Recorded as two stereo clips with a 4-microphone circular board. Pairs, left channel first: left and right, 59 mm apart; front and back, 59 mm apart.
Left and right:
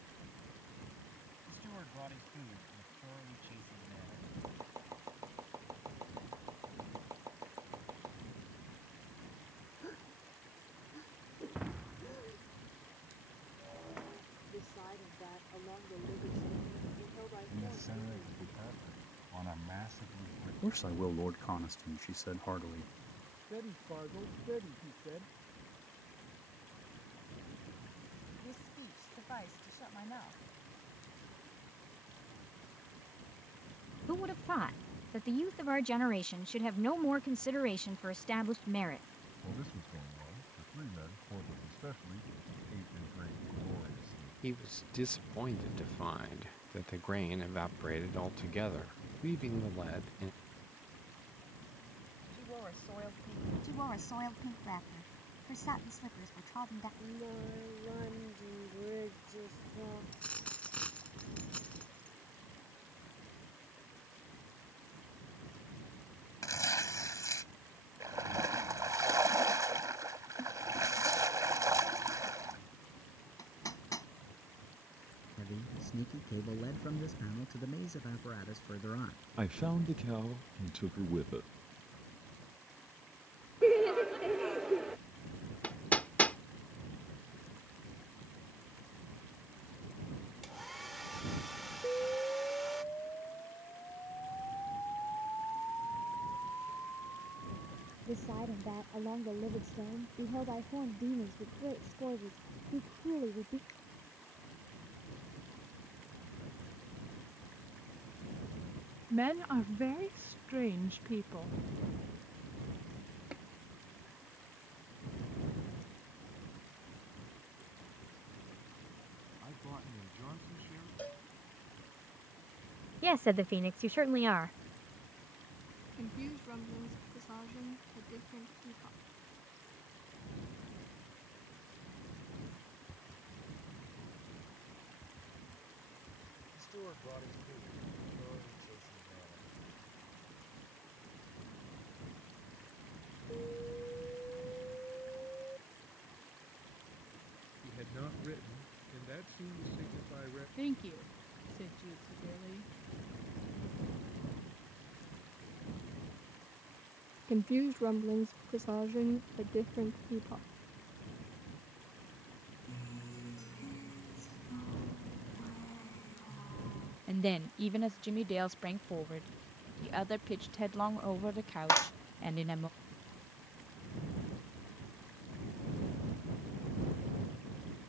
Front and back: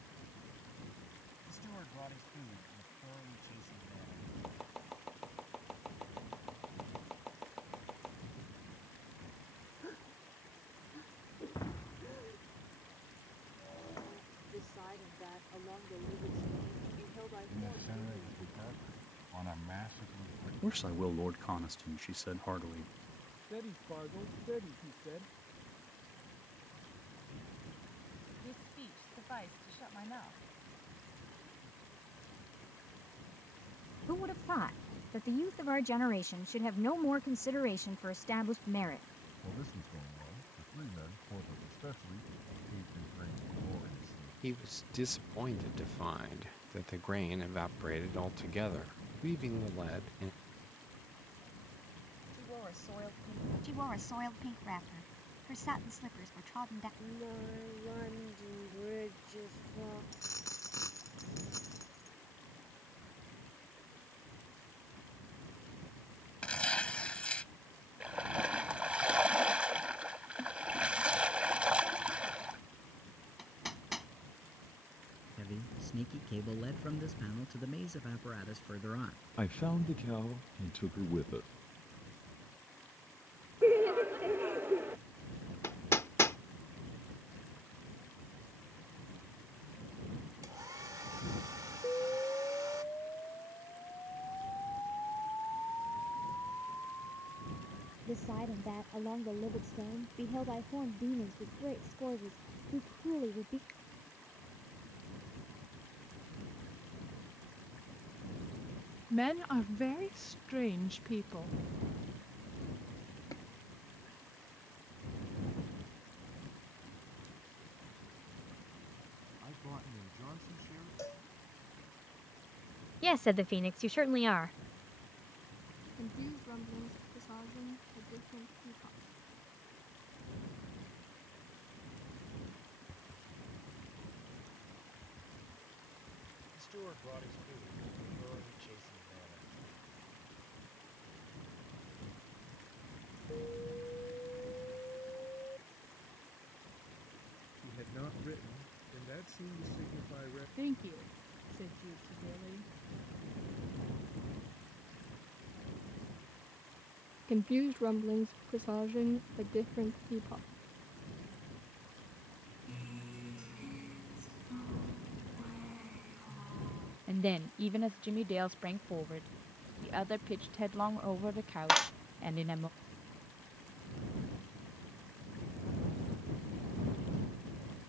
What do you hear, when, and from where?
1.5 s a man speaking: 35° right
4.4 s chopping: 95° right
9.8 s a gasp: 50° left
11.4 s breaking glass: 15° right
14.5 s a woman speaking: 80° left
17.5 s a man speaking: 120° right
20.6 s a man speaking: 90° left
23.5 s a man speaking: 95° right
28.4 s a woman speaking: 60° left
34.1 s a woman speaking: 15° left
39.4 s a man speaking: 25° right
44.4 s a man speaking: 100° left
52.3 s a woman speaking: 25° left
53.6 s a woman speaking: 85° left
57.0 s singing: 95° right
60.1 s a dropped coin: 20° left
66.4 s tearing paper: 70° left
68.0 s a splash: 110° right
73.4 s hammering: 90° left
75.4 s a man speaking: 85° left
79.4 s a man speaking: 40° right
83.6 s laughter: 170° right
85.6 s hammering: 30° left
90.4 s a hair dryer: straight behind
91.8 s an explosion: 45° left
98.1 s a woman speaking: 95° right
103.7 s a finger snap: 70° left
109.1 s a woman speaking: 90° right
113.3 s tapping: 20° right
119.4 s a man speaking: 145° right
121.0 s a cowbell: 25° left
123.0 s a woman speaking: 80° right
126.0 s a woman speaking: 5° left
132.9 s tapping: 90° left
136.6 s a man speaking: 85° left
143.3 s an alarm: 15° left
147.6 s a man speaking: 35° right
150.6 s a woman speaking: 160° left
157.3 s a woman speaking: 125° right
162.7 s a guitar: 105° left
167.1 s a woman speaking: straight behind
171.7 s a clap: 95° left